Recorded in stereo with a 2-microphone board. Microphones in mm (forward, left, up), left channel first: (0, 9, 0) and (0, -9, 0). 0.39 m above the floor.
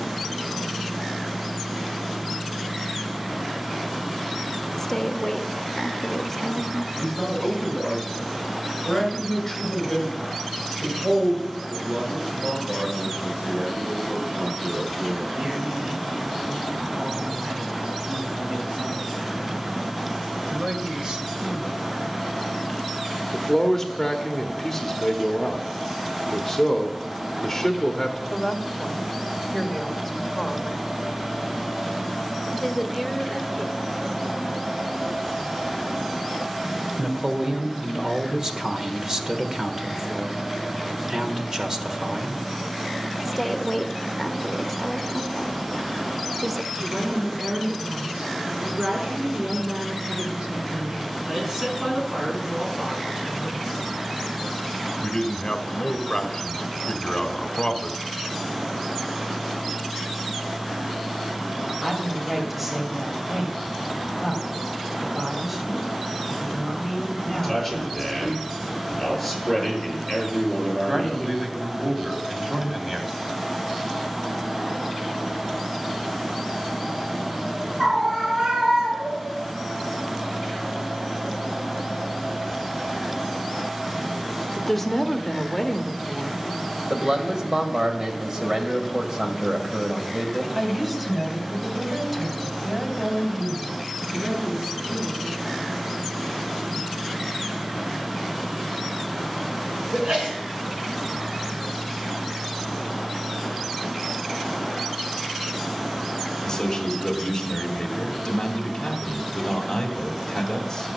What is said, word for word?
Stay awake afterwards kind of thing. He's not open to argument. Granted no treatment of any kind. Been told that you want to bombard him with theoretical or non-theoretical ideas. The floe is cracking and pieces may go out. If so, the ship will have to... Well, that's fine. Here we go. It's fine. Is it air Napoleon and all his kind stood accounted for and justified. Stay awake afterwards, however. Is it when the area comes, gradually the young man having taken. I'd sit by the fire to draw thought for ten minutes. We didn't have to know fractions to figure out our profit. I have the right to say what I think. But if I was you, I would not be able now. Touch it, Dan. I'll spread it in every one of our meetings. Gradually they grew older and joined in the exercise. There's never been a wedding before. The bloodless bombardment and surrender of Fort Sumter occurred on April. I used to know it was a winter, very well indeed. The weather was cool. The Socialist Revolutionary paper demanded a cabinet with our idol, cadets,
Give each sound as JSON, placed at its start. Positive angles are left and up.
{"t": 4.8, "sound": "a woman speaking", "side_deg": 20, "distance_m": 0.8}
{"t": 7.0, "sound": "a man speaking", "side_deg": 20, "distance_m": 4.5}
{"t": 11.7, "sound": "a man speaking", "side_deg": -35, "distance_m": 6.0}
{"t": 15.3, "sound": "a man speaking", "side_deg": -45, "distance_m": 6.5}
{"t": 20.5, "sound": "a man speaking", "side_deg": -50, "distance_m": 1.5}
{"t": 23.3, "sound": "a man speaking", "side_deg": 20, "distance_m": 1.2}
{"t": 28.3, "sound": "a woman speaking", "side_deg": 10, "distance_m": 1.6}
{"t": 32.5, "sound": "a woman speaking", "side_deg": 0, "distance_m": 0.8}
{"t": 37.0, "sound": "a man speaking", "side_deg": -30, "distance_m": 1.3}
{"t": 43.2, "sound": "a woman speaking", "side_deg": -5, "distance_m": 1.0}
{"t": 46.7, "sound": "a woman speaking", "side_deg": -60, "distance_m": 3.5}
{"t": 51.3, "sound": "a man speaking", "side_deg": -15, "distance_m": 4.5}
{"t": 55.0, "sound": "a man speaking", "side_deg": 45, "distance_m": 1.2}
{"t": 61.8, "sound": "a woman speaking", "side_deg": -15, "distance_m": 2.0}
{"t": 67.2, "sound": "a man speaking", "side_deg": 5, "distance_m": 8.0}
{"t": 70.8, "sound": "a man speaking", "side_deg": -20, "distance_m": 2.5}
{"t": 77.8, "sound": "a scream", "side_deg": -25, "distance_m": 5.0}
{"t": 84.6, "sound": "a woman speaking", "side_deg": 15, "distance_m": 1.1}
{"t": 86.9, "sound": "a man speaking", "side_deg": -50, "distance_m": 2.0}
{"t": 90.5, "sound": "a woman speaking", "side_deg": -10, "distance_m": 3.0}
{"t": 94.1, "sound": "a man speaking", "side_deg": -35, "distance_m": 4.5}
{"t": 99.9, "sound": "a sneeze", "side_deg": -60, "distance_m": 6.0}
{"t": 106.4, "sound": "a man speaking", "side_deg": 20, "distance_m": 1.8}